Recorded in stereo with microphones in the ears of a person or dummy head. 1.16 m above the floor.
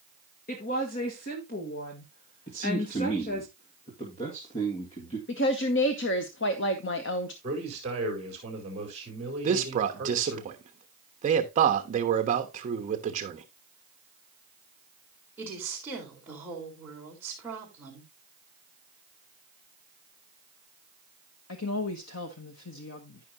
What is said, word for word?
It was a simple one. It seems to me as that the best thing we could do... Because your nature is quite like my own. Brody's diary is one of the most humiliating... This brought disappointment. They had thought they were about through with the journey. It is still the whole world's problem. I can always tell from the physiognomy.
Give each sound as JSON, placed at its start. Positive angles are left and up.
{"t": 0.5, "sound": "a woman speaking", "side_deg": 50, "distance_m": 1.6}
{"t": 2.5, "sound": "a man speaking", "side_deg": 35, "distance_m": 2.0}
{"t": 5.3, "sound": "a woman speaking", "side_deg": 60, "distance_m": 0.8}
{"t": 7.4, "sound": "a man speaking", "side_deg": -30, "distance_m": 4.0}
{"t": 9.4, "sound": "a man speaking", "side_deg": -35, "distance_m": 1.1}
{"t": 15.4, "sound": "a woman speaking", "side_deg": -5, "distance_m": 4.0}
{"t": 21.5, "sound": "a woman speaking", "side_deg": 80, "distance_m": 1.0}